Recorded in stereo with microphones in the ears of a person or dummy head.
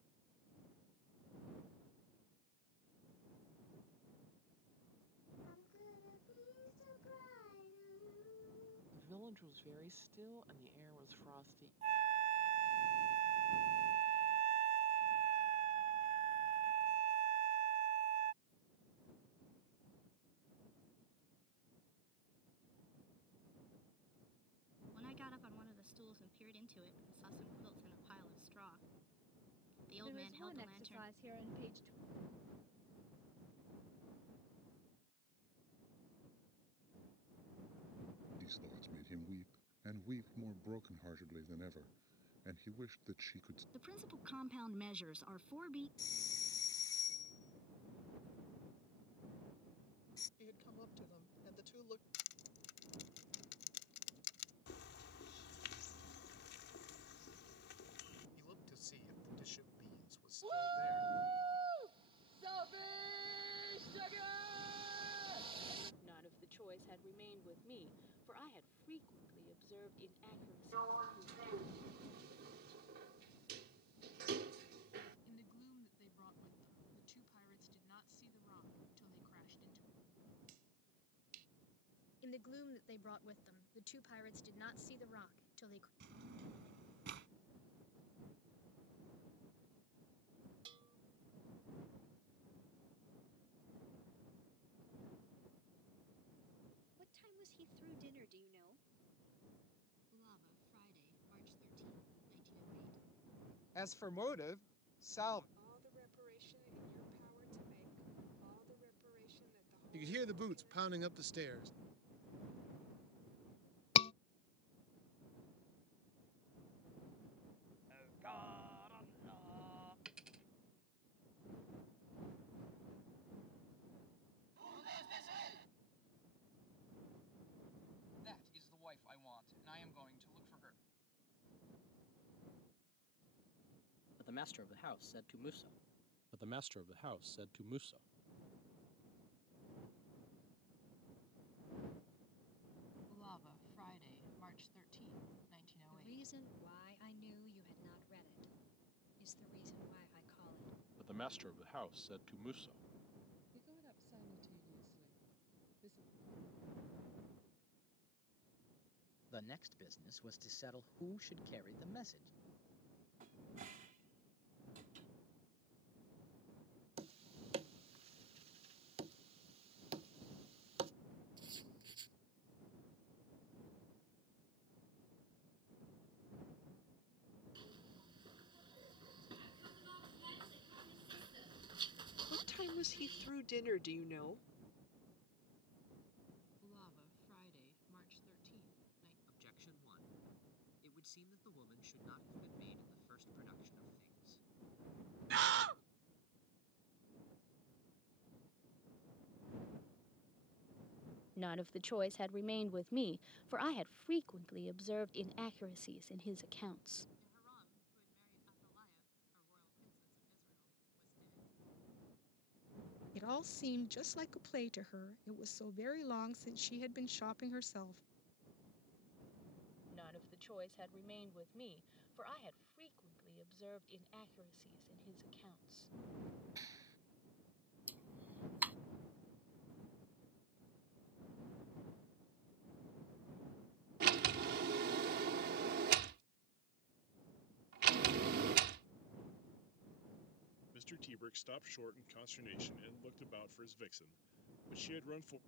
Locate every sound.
5.4 s singing: 85° left
8.9 s a woman speaking: 10° right (ahead or behind)
11.8 s a flute: 40° right (ahead or behind)
24.9 s a woman speaking: 10° right (ahead or behind)
30.0 s a woman speaking: 20° right (ahead or behind)
38.4 s a man speaking: 20° right (ahead or behind)
43.7 s a woman speaking: 10° right (ahead or behind)
46.0 s a doorbell: 20° left (ahead or behind)
50.4 s a woman speaking: 45° left (ahead or behind)
52.1 s crushing: 70° left (ahead or behind)
54.7 s a bird: 60° left (ahead or behind)
58.4 s a man speaking: 85° left
60.4 s a shout: 25° right (ahead or behind)
66.0 s a woman speaking: 10° left (ahead or behind)
70.7 s a sliding door: 55° right (ahead or behind)
75.3 s a woman speaking: 65° left (ahead or behind)
80.5 s a finger snap: 55° right (ahead or behind)
82.2 s a woman speaking: 60° left (ahead or behind)
86.0 s a drawer: 60° right (ahead or behind)
90.7 s a bell: 30° right (ahead or behind)
97.0 s a woman speaking: 55° right (ahead or behind)
100.1 s a woman speaking: 60° right (ahead or behind)
103.8 s a woman speaking: 20° left (ahead or behind)
105.6 s a woman speaking: 55° right (ahead or behind)
109.9 s a man speaking: 50° right (ahead or behind)
114.0 s a scream: 35° left (ahead or behind)
117.9 s singing: 10° right (ahead or behind)
120.0 s a dropped coin: 5° right (ahead or behind)
124.6 s a shout: 60° right (ahead or behind)
128.2 s a man speaking: 5° left (ahead or behind)
134.2 s a man speaking: 55° left (ahead or behind)
136.3 s a man speaking: 25° right (ahead or behind)
143.1 s a woman speaking: 10° left (ahead or behind)
145.9 s a woman speaking: 55° left (ahead or behind)
151.0 s a man speaking: centre (ahead or behind)
153.5 s a woman speaking: 20° right (ahead or behind)
159.3 s a man speaking: 15° left (ahead or behind)
163.2 s a cupboard door: 40° right (ahead or behind)
167.0 s tapping: 35° right (ahead or behind)
171.4 s writing: 30° right (ahead or behind)
177.6 s a zipper: 30° right (ahead or behind)
182.3 s a woman speaking: 55° left (ahead or behind)
186.6 s a woman speaking: 5° left (ahead or behind)
189.3 s a man speaking: 70° left (ahead or behind)
195.3 s a scream: 60° right (ahead or behind)
201.4 s a woman speaking: 10° left (ahead or behind)
207.2 s a woman speaking: 85° left
213.2 s a woman speaking: 55° left (ahead or behind)
219.9 s a woman speaking: 5° left (ahead or behind)
226.6 s a clap: 20° right (ahead or behind)
227.9 s a pop: 15° right (ahead or behind)
234.0 s a sliding door: 60° right (ahead or behind)
240.7 s a man speaking: 40° left (ahead or behind)